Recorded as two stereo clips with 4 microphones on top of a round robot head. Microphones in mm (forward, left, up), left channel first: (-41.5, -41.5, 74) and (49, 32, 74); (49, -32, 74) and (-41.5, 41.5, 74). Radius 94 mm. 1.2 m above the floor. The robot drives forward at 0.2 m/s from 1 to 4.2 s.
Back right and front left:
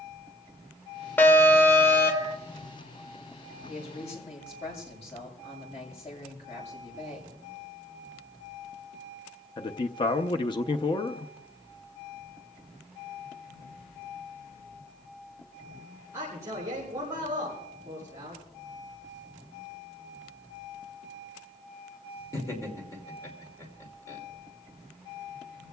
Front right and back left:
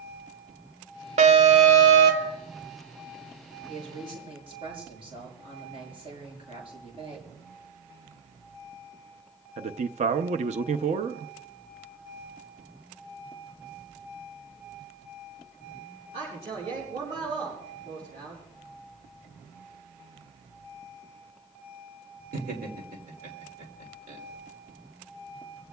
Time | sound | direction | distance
1.2 | an alarm | 145° left | 1.3 m
3.7 | a woman speaking | 175° right | 6.5 m
9.6 | a man speaking | 165° left | 0.6 m
16.1 | a man speaking | 110° left | 7 m
22.3 | laughter | 155° left | 2.5 m